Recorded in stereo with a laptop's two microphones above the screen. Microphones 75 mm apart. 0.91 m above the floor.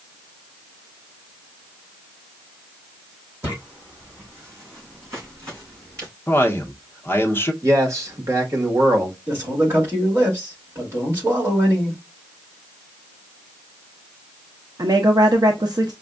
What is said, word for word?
Try him. I am sure. Yes, back in the world. Just hold the cup to your lips, but don't swallow any. I may go rather recklessly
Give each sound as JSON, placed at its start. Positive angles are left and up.
{"t": 3.4, "sound": "footsteps", "side_deg": -25, "distance_m": 2.5}
{"t": 6.3, "sound": "a man speaking", "side_deg": 25, "distance_m": 0.8}
{"t": 7.6, "sound": "a man speaking", "side_deg": -40, "distance_m": 1.2}
{"t": 9.3, "sound": "a man speaking", "side_deg": -30, "distance_m": 2.0}
{"t": 14.8, "sound": "a woman speaking", "side_deg": -55, "distance_m": 0.5}